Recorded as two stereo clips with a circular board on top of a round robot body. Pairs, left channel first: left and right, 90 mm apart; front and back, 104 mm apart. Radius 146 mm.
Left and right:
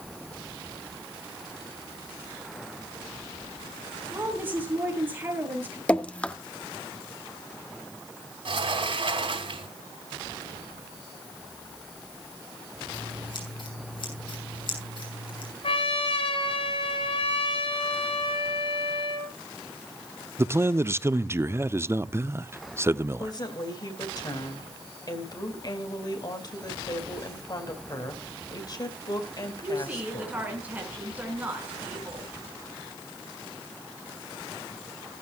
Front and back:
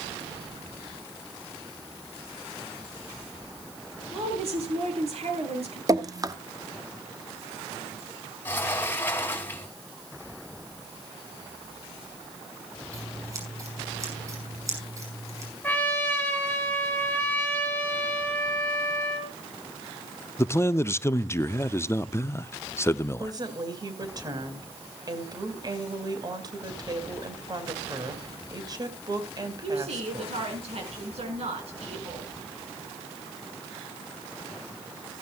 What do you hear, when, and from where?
4.1 s a woman speaking: 160° right, 8 m
5.9 s dripping: 155° left, 1.5 m
8.4 s a sliding door: 70° right, 2.5 m
12.9 s scissors: 120° left, 7 m
15.6 s a trumpet: 75° left, 6.5 m
20.4 s a man speaking: 50° right, 0.9 m
23.2 s a woman speaking: 130° left, 3.5 m
29.6 s a woman speaking: 165° right, 5 m